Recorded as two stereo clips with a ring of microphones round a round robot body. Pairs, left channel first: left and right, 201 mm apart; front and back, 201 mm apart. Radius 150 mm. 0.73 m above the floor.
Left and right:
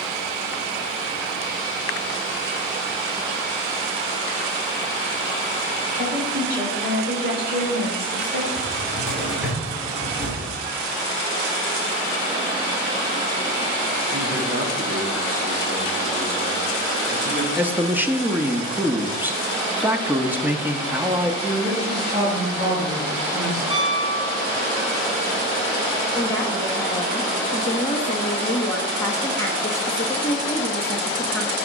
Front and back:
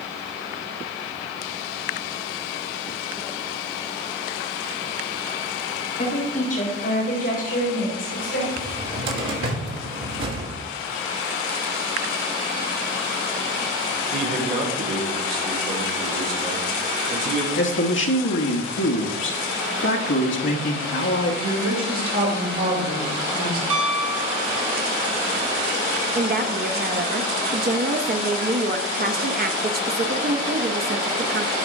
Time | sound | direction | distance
6.0 | a woman speaking | 50° right | 2 m
8.6 | a cupboard door | 175° right | 3 m
14.1 | a man speaking | 135° right | 1.8 m
17.6 | a man speaking | 10° right | 1.1 m
21.4 | a woman speaking | 165° right | 3.5 m
23.7 | a piano | 165° right | 1.4 m
26.1 | a woman speaking | 160° left | 0.8 m